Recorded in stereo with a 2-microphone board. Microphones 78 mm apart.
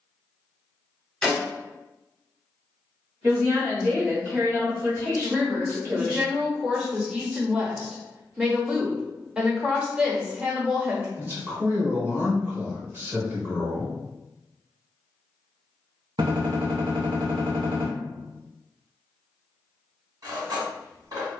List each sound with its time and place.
1.2 s a snare drum: 5° left (ahead or behind), 1.4 m
3.2 s a woman speaking: 35° right (ahead or behind), 1.6 m
5.2 s a woman speaking: 15° right (ahead or behind), 0.8 m
11.2 s a man speaking: 30° right (ahead or behind), 1.0 m
16.2 s a gunshot: 85° right, 0.7 m
20.2 s cutlery clinking: 50° right (ahead or behind), 1.5 m